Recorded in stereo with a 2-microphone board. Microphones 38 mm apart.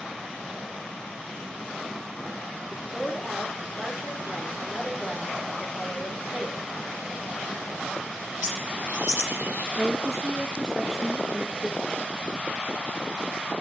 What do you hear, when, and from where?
2.7 s a woman speaking: 5° left (ahead or behind), 7 m
8.4 s a bird: 70° right (ahead or behind), 2.5 m
9.8 s a woman speaking: 10° right (ahead or behind), 1.5 m